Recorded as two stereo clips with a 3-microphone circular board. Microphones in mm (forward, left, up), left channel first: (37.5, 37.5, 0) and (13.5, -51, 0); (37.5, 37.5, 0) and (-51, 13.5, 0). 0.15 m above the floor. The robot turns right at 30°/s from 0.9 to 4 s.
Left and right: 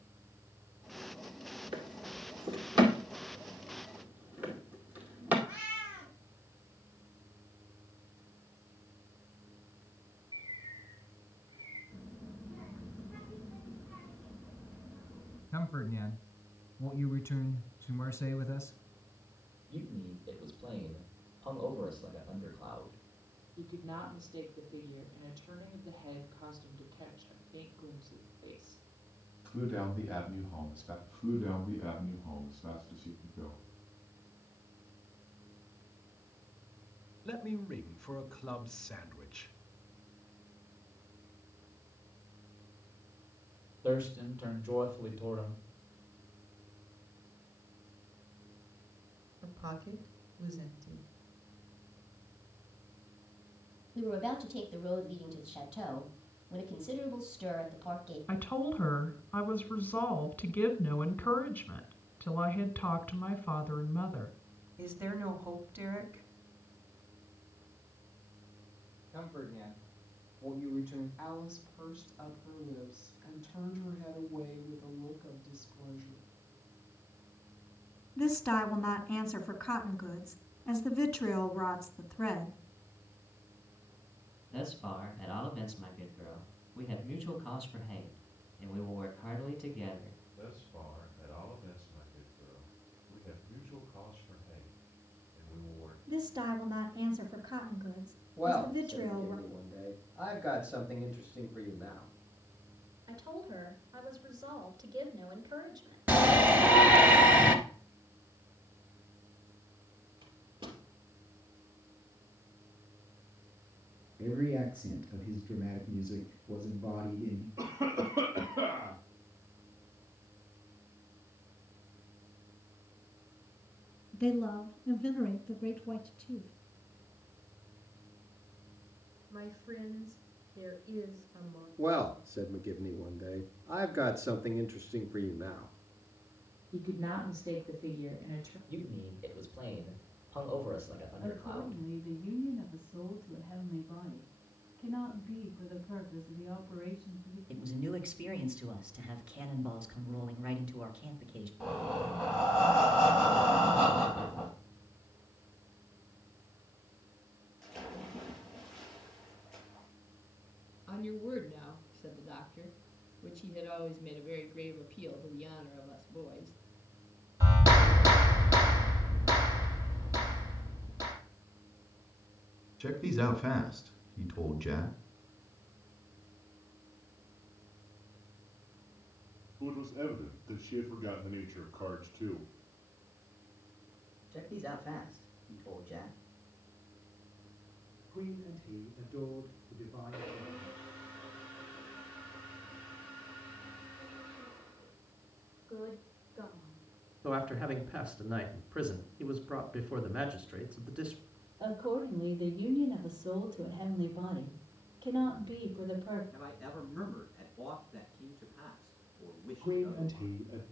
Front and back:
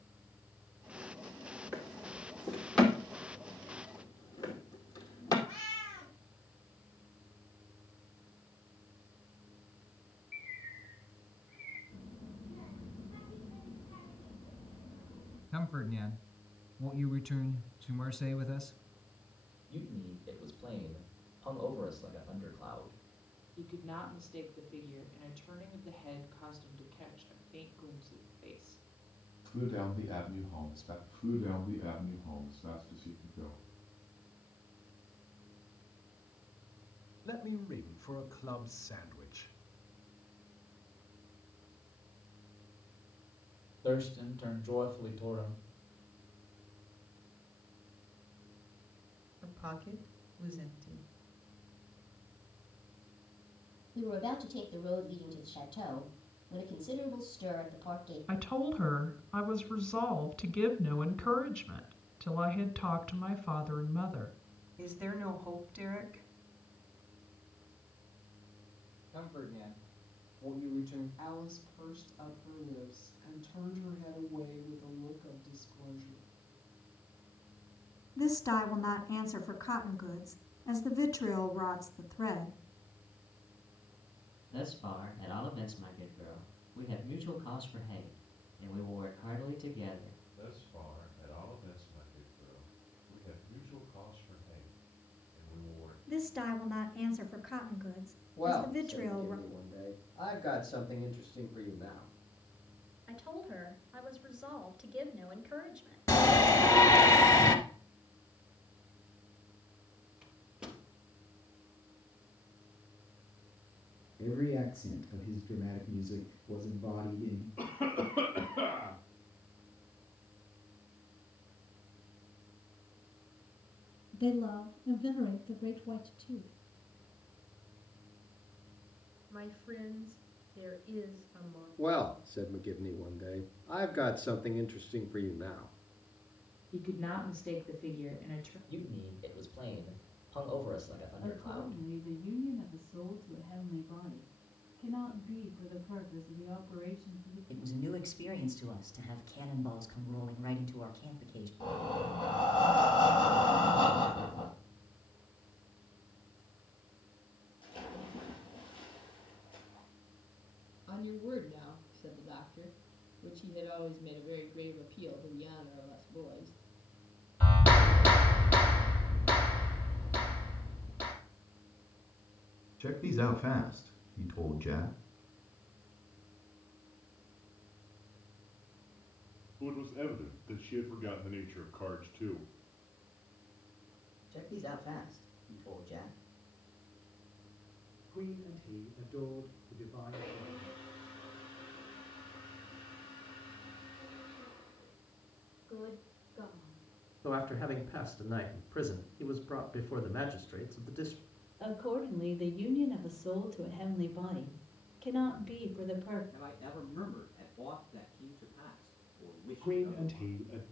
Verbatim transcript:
Come, Ferdinand. Won't you return to Marseille with us? Mutiny, it was plain, hung over us like an undercloud. He could not mistake the figure, and a turning of the head caused him to catch a faint glimpse of the face. Flew down the avenue home as fast, flew down the avenue home as fast as he could go. Let me ring for a club sandwich. Thurston turned joyfully toward him. Her pocket was empty. We were about to take the road leading to the chateau when a considerable stir at the park gate. I told her I was resolved to give no encouragement till I had talked to my father and mother. Is there no hope, Derek? Come, Ferdinand. Won't you return? Alice pursed up her lips and turned her head away with a look of displeasure. This dye will not answer for cotton goods, as the vitriol rots the thread. Thus far, at all events, my good girl, we have mutual cause for hate, and we will work heartily together. Thus far, at all events, my good girl, we have mutual cause for hate, and we will work. This dye will not answer for cotton goods, well, as the vitriol rots. One day, I've got something interesting for you now. I told her I was resolved to give no encouragement. Every accent of his dramatic music was embodied in They love and venerate the great white tooth. My friends, there is a monster. Well, said McGivney one day, I've got something interesting for you now. He could not mistake the figure in a tr- Mutiny, it was plain, hung over us like a thundercloud. Accordingly, the union of a soul to a heavenly body cannot be for the purpose of the operations of the... It was a new experience to us to have cannonballs come rolling right into our camp occasion. On your word now, said the doctor, which he had always made a very grave appeal to the honor of us boys. Check these out fast, he told Jack. But it was evident that she had forgotten the nature of cards, too. Check these out fast, he told Jack. Queen and he adored the divine flame. Good God. So after having passed a night in prison, he was brought before the magistrates of the district. Accordingly, the union of a soul to a heavenly body cannot be for the purpose. Have I ever murmured at aught that came to pass, or wished Queen and he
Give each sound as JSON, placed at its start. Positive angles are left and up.
{"t": 1.7, "sound": "a drawer", "azimuth_deg": -105, "distance_m": 2.0}
{"t": 5.5, "sound": "a cat meowing", "azimuth_deg": -40, "distance_m": 5.0}
{"t": 10.3, "sound": "a bird", "azimuth_deg": -75, "distance_m": 2.0}
{"t": 11.9, "sound": "a child speaking", "azimuth_deg": -20, "distance_m": 7.5}
{"t": 15.5, "sound": "a man speaking", "azimuth_deg": 100, "distance_m": 1.2}
{"t": 19.7, "sound": "a man speaking", "azimuth_deg": -80, "distance_m": 4.5}
{"t": 23.6, "sound": "a woman speaking", "azimuth_deg": -70, "distance_m": 4.5}
{"t": 29.4, "sound": "a man speaking", "azimuth_deg": -30, "distance_m": 6.0}
{"t": 31.1, "sound": "a man speaking", "azimuth_deg": -20, "distance_m": 4.5}
{"t": 37.2, "sound": "a man speaking", "azimuth_deg": -5, "distance_m": 1.2}
{"t": 43.8, "sound": "a man speaking", "azimuth_deg": -40, "distance_m": 4.0}
{"t": 49.4, "sound": "a woman speaking", "azimuth_deg": -100, "distance_m": 1.9}
{"t": 54.0, "sound": "a woman speaking", "azimuth_deg": -25, "distance_m": 4.5}
{"t": 58.3, "sound": "a woman speaking", "azimuth_deg": 80, "distance_m": 1.5}
{"t": 64.8, "sound": "a woman speaking", "azimuth_deg": -120, "distance_m": 1.6}
{"t": 69.1, "sound": "a man speaking", "azimuth_deg": -35, "distance_m": 7.0}
{"t": 71.2, "sound": "a woman speaking", "azimuth_deg": -25, "distance_m": 5.0}
{"t": 78.2, "sound": "a woman speaking", "azimuth_deg": -5, "distance_m": 2.0}
{"t": 84.5, "sound": "a man speaking", "azimuth_deg": -20, "distance_m": 5.0}
{"t": 90.4, "sound": "a man speaking", "azimuth_deg": -30, "distance_m": 5.5}
{"t": 96.1, "sound": "a woman speaking", "azimuth_deg": -75, "distance_m": 2.5}
{"t": 98.4, "sound": "a man speaking", "azimuth_deg": -30, "distance_m": 6.5}
{"t": 103.1, "sound": "a woman speaking", "azimuth_deg": -90, "distance_m": 3.0}
{"t": 106.1, "sound": "a shout", "azimuth_deg": -40, "distance_m": 2.0}
{"t": 110.2, "sound": "a microwave", "azimuth_deg": -85, "distance_m": 2.5}
{"t": 114.2, "sound": "a man speaking", "azimuth_deg": -40, "distance_m": 2.0}
{"t": 117.6, "sound": "a cough", "azimuth_deg": -55, "distance_m": 5.0}
{"t": 124.1, "sound": "a woman speaking", "azimuth_deg": -10, "distance_m": 3.0}
{"t": 129.3, "sound": "a woman speaking", "azimuth_deg": -100, "distance_m": 1.7}
{"t": 131.8, "sound": "a man speaking", "azimuth_deg": -55, "distance_m": 1.8}
{"t": 136.7, "sound": "a woman speaking", "azimuth_deg": -65, "distance_m": 2.5}
{"t": 138.7, "sound": "a man speaking", "azimuth_deg": -40, "distance_m": 4.5}
{"t": 141.2, "sound": "a woman speaking", "azimuth_deg": -25, "distance_m": 8.5}
{"t": 147.5, "sound": "a man speaking", "azimuth_deg": -35, "distance_m": 2.5}
{"t": 151.6, "sound": "breathing", "azimuth_deg": -20, "distance_m": 4.0}
{"t": 157.6, "sound": "a splash", "azimuth_deg": -15, "distance_m": 6.0}
{"t": 160.9, "sound": "a woman speaking", "azimuth_deg": -10, "distance_m": 3.0}
{"t": 167.4, "sound": "a clap", "azimuth_deg": -55, "distance_m": 4.0}
{"t": 172.8, "sound": "a man speaking", "azimuth_deg": -15, "distance_m": 1.5}
{"t": 179.6, "sound": "a man speaking", "azimuth_deg": -55, "distance_m": 4.0}
{"t": 184.3, "sound": "a man speaking", "azimuth_deg": -30, "distance_m": 7.0}
{"t": 188.1, "sound": "a man speaking", "azimuth_deg": -45, "distance_m": 2.5}
{"t": 190.1, "sound": "a blender", "azimuth_deg": -30, "distance_m": 8.0}
{"t": 195.7, "sound": "a woman speaking", "azimuth_deg": -35, "distance_m": 7.0}
{"t": 197.2, "sound": "a man speaking", "azimuth_deg": -35, "distance_m": 1.8}
{"t": 201.6, "sound": "a woman speaking", "azimuth_deg": -75, "distance_m": 4.5}
{"t": 206.3, "sound": "a man speaking", "azimuth_deg": -20, "distance_m": 8.5}
{"t": 209.6, "sound": "a man speaking", "azimuth_deg": -65, "distance_m": 3.5}